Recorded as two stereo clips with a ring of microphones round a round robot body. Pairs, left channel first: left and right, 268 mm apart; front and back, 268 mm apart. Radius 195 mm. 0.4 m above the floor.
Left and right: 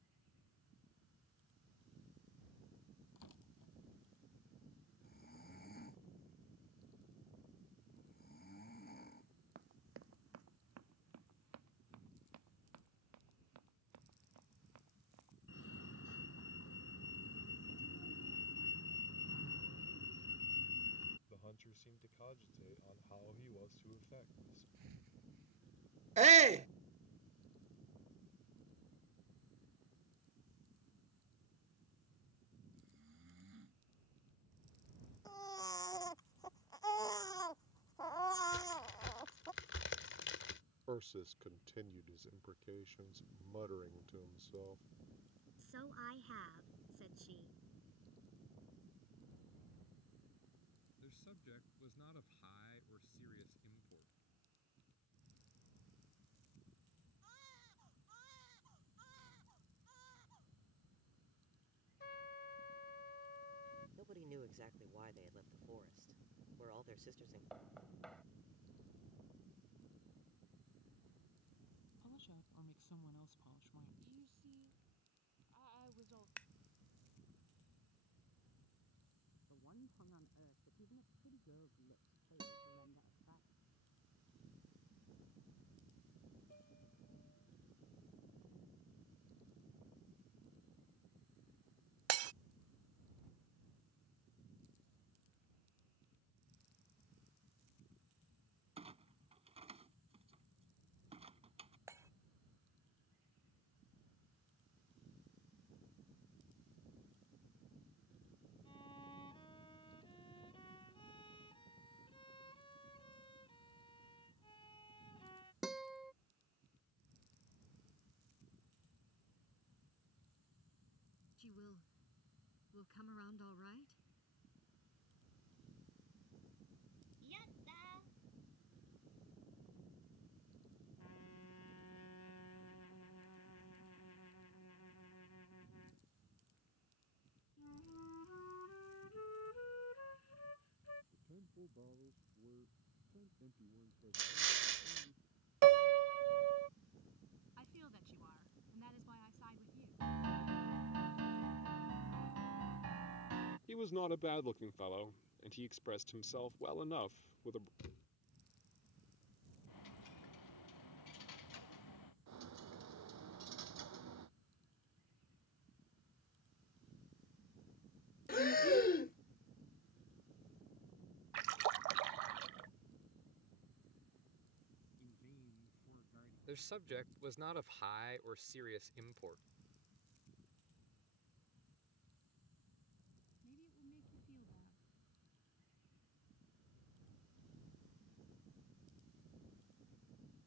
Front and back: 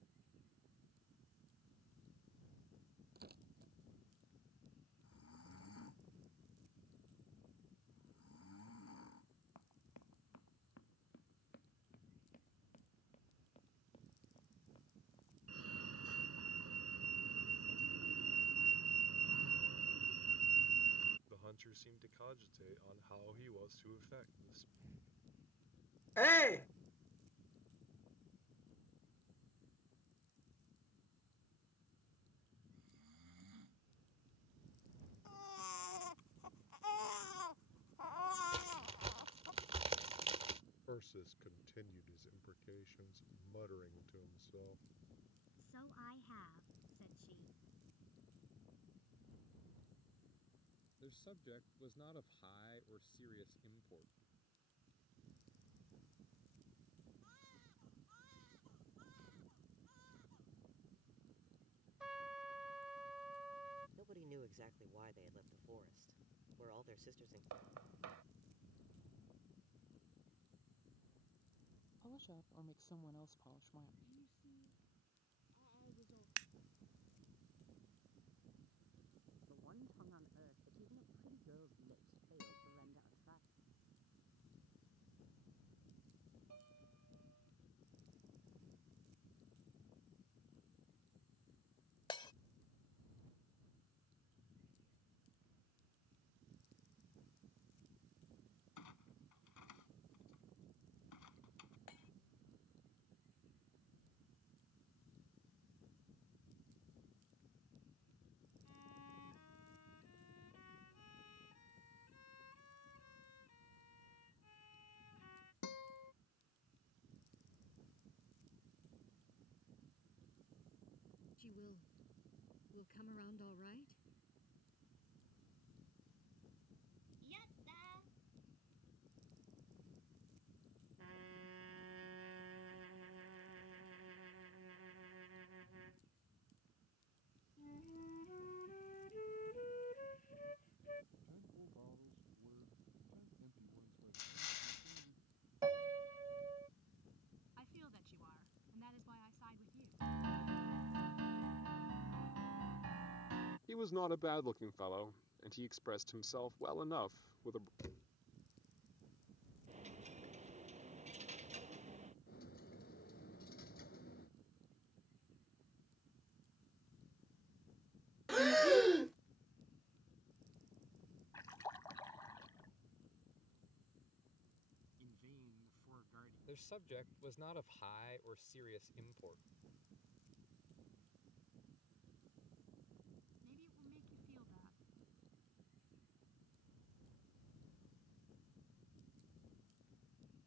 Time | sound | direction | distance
3.1 | tearing paper | 125° left | ?
5.0 | snoring | 35° left | ?
9.6 | running footsteps | 40° right | ?
15.5 | a fire alarm | 150° left | ?
21.3 | a man speaking | 150° left | ?
24.8 | a thud | 95° right | ?
26.2 | a shout | 70° right | ?
32.7 | snoring | 150° right | ?
35.2 | a baby crying | 15° left | ?
38.5 | a crack | 120° left | ?
40.9 | a man speaking | 30° right | ?
45.6 | a woman speaking | 50° right | ?
51.0 | a man speaking | 75° left | ?
57.2 | a baby crying | 120° right | ?
62.0 | a trumpet | 95° left | ?
64.0 | a man speaking | 135° right | ?
67.5 | knocking | straight behind | ?
72.0 | a woman speaking | 75° left | ?
74.0 | a woman speaking | 65° right | ?
76.4 | scissors | 175° left | ?
79.3 | a woman speaking | 145° left | ?
82.4 | a guitar | 15° right | ?
86.5 | a piano | 160° left | ?
92.1 | breaking glass | 75° right | ?
98.8 | a clunk | 20° right | ?
101.9 | breaking glass | 10° right | ?
108.7 | a violin | 20° left | ?
115.6 | a guitar | straight ahead | ?
121.4 | a woman speaking | 60° left | ?
127.2 | a woman speaking | 135° right | ?
131.0 | a trumpet | 145° left | ?
137.6 | a flute | 60° left | ?
141.1 | a man speaking | 155° right | ?
144.1 | an explosion | 40° right | ?
145.6 | a piano | 100° right | ?
147.6 | a woman speaking | 135° right | ?
150.0 | a piano | 135° right | ?
153.7 | a man speaking | 60° left | ?
157.8 | a thud | 80° left | ?
159.7 | a dropped coin | 115° left | ?
162.3 | a dropped coin | 70° right | ?
168.3 | breathing | 90° left | ?
171.3 | a splash | 80° right | ?
175.0 | a man speaking | 155° left | ?
176.5 | a man speaking | 55° right | ?
183.4 | a woman speaking | 160° left | ?